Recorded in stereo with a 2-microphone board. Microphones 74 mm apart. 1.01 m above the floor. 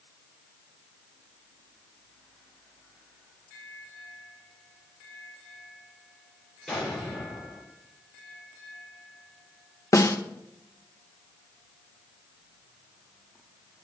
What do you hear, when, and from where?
6.7 s an explosion: 10° left (ahead or behind), 6.5 m
9.9 s a snare drum: 50° left (ahead or behind), 1.0 m